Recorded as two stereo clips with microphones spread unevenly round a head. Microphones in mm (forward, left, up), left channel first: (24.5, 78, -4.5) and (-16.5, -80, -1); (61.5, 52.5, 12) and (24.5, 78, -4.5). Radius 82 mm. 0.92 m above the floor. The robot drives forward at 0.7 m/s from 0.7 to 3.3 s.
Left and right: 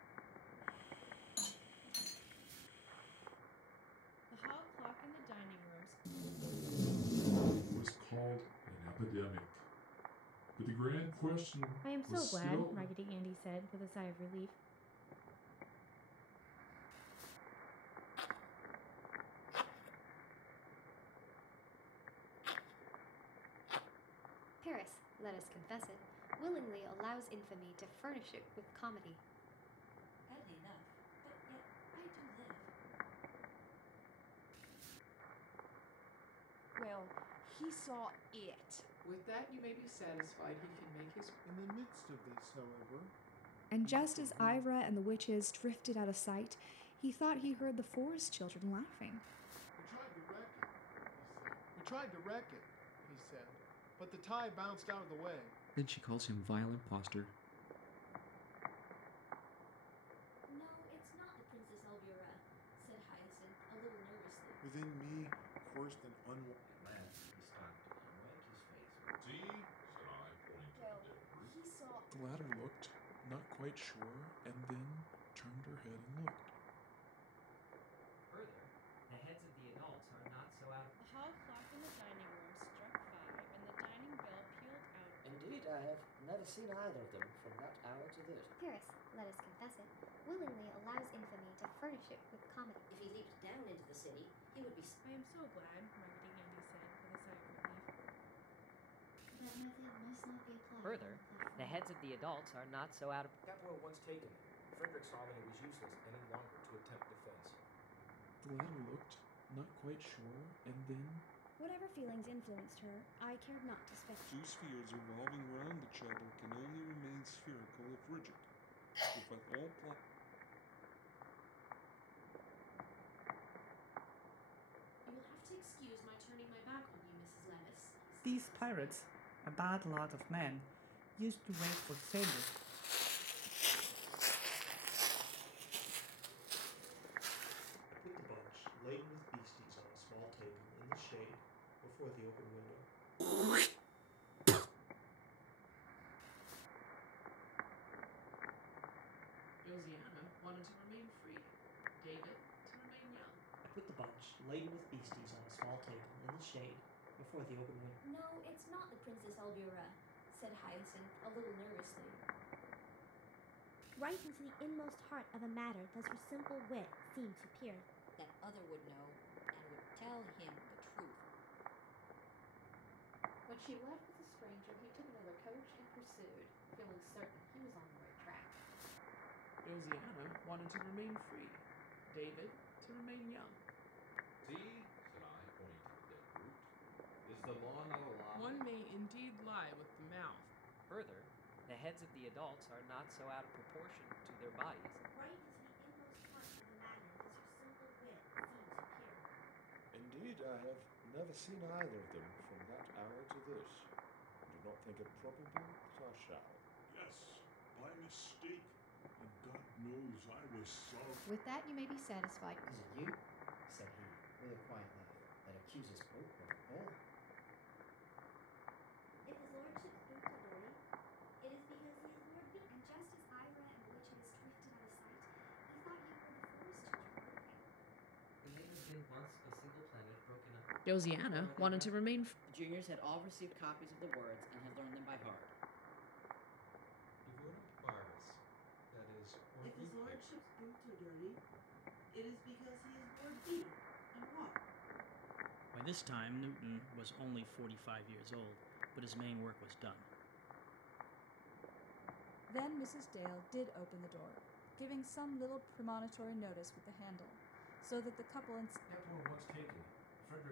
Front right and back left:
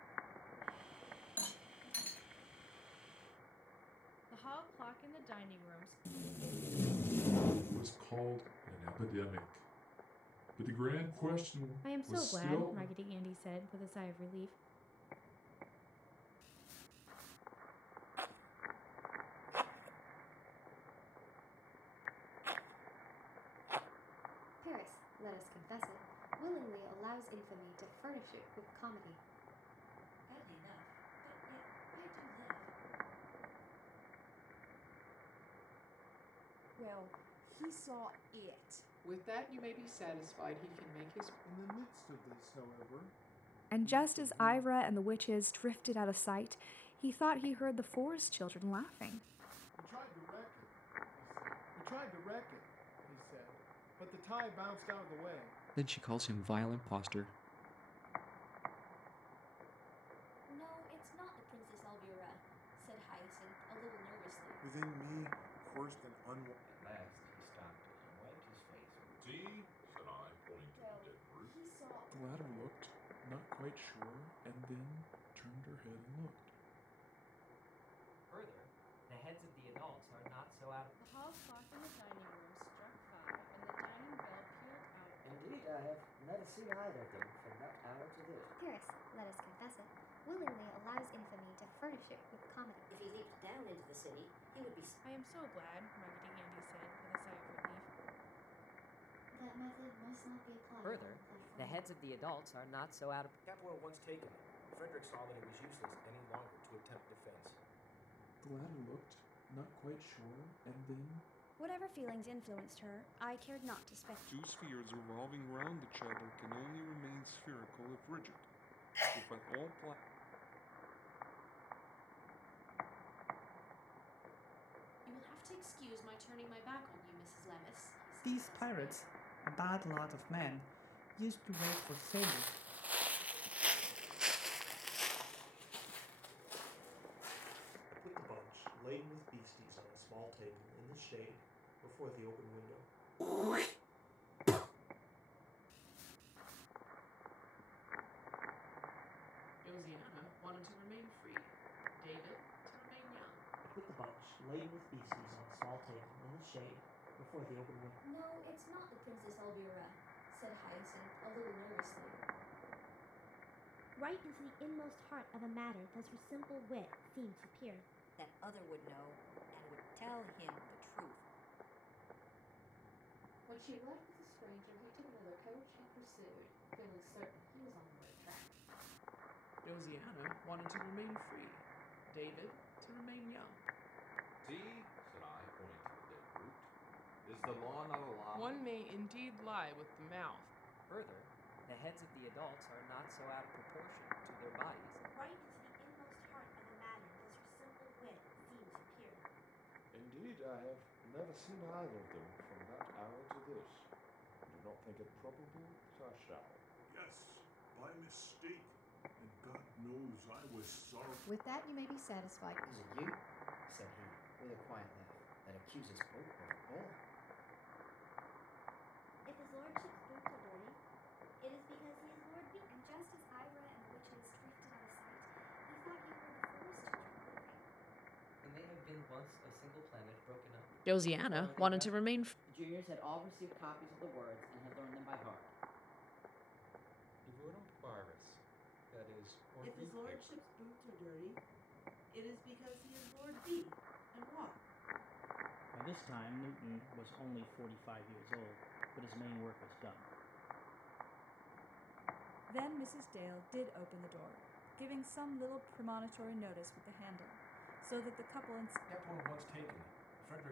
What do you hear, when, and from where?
1.4 s a rattle: 15° left, 4.5 m; by 2.2 s 20° left, 3.5 m
4.3 s a woman speaking: 35° left, 1.3 m
6.0 s tape being pulled: 15° left, 1.2 m
7.7 s a man speaking: 75° left, 7 m
11.8 s a woman speaking: 150° left, 0.7 m
18.2 s a zipper: 100° left, 0.6 m
24.6 s a woman speaking: 165° left, 1.8 m
30.3 s a woman speaking: 150° left, 6 m
36.8 s a woman speaking: 160° left, 1.0 m
39.0 s a woman speaking: 80° left, 3 m
41.5 s a man speaking: 55° right, 1.3 m
43.7 s a woman speaking: 30° left, 0.6 m
49.8 s a man speaking: 90° left, 7 m
51.8 s a man speaking: 170° left, 1.3 m
55.8 s a man speaking: 70° left, 0.6 m
60.5 s a woman speaking: 55° left, 7 m
64.6 s a man speaking: 120° left, 1.4 m
66.6 s a man speaking: 85° left, 8.5 m
69.2 s a man speaking: 85° left, 9 m
70.8 s a woman speaking: straight behind, 4 m
72.1 s a man speaking: 165° left, 1.2 m
78.3 s a man speaking: 85° left, 8 m
81.0 s a woman speaking: 50° right, 1.6 m
85.2 s a man speaking: 170° right, 2.5 m
88.6 s a woman speaking: 5° left, 2 m
92.9 s a woman speaking: 110° left, 3.5 m
95.0 s a woman speaking: 60° left, 1.7 m
99.3 s a woman speaking: 110° left, 4 m
100.8 s a man speaking: 20° right, 0.6 m
103.5 s a man speaking: straight ahead, 2.5 m
108.4 s a man speaking: 60° right, 1.4 m
111.6 s a woman speaking: 75° left, 1.0 m
114.3 s a man speaking: 25° left, 1.2 m
119.0 s a sneeze: 10° left, 0.7 m
125.1 s a woman speaking: 55° left, 3 m
128.2 s a man speaking: 30° right, 1.0 m
131.5 s footsteps: 85° left, 2.5 m; by 137.8 s 85° right, 2.5 m
137.9 s a man speaking: 115° left, 2.5 m
143.2 s throat clearing: 125° right, 0.8 m
149.6 s a woman speaking: 85° left, 7 m
153.6 s a man speaking: 150° right, 2 m
158.0 s a woman speaking: 155° left, 4.5 m
164.0 s a woman speaking: 160° left, 0.7 m
168.2 s a woman speaking: 15° left, 1.5 m
173.5 s a woman speaking: 160° left, 5.5 m
179.7 s a woman speaking: straight ahead, 1.2 m
184.4 s a man speaking: 45° left, 2.5 m
188.3 s a woman speaking: 80° left, 1.2 m
190.9 s a man speaking: 15° right, 1.2 m
195.1 s a woman speaking: 40° left, 5.5 m
199.9 s a man speaking: 150° right, 1.4 m
206.9 s a man speaking: 135° left, 2.5 m
211.3 s a woman speaking: 10° right, 1.2 m
212.7 s a man speaking: 25° left, 2.5 m
219.3 s a woman speaking: 35° left, 2.5 m
222.7 s a woman speaking: 90° left, 8 m
228.4 s a man speaking: 80° left, 5.5 m
230.9 s a woman speaking: 60° left, 0.6 m
232.5 s a woman speaking: 150° right, 1.8 m
237.3 s a man speaking: 90° left, 3 m
239.6 s a woman speaking: 90° left, 7 m
245.7 s a man speaking: 115° right, 0.6 m
252.5 s a woman speaking: 145° left, 0.8 m
258.9 s a man speaking: 70° left, 8 m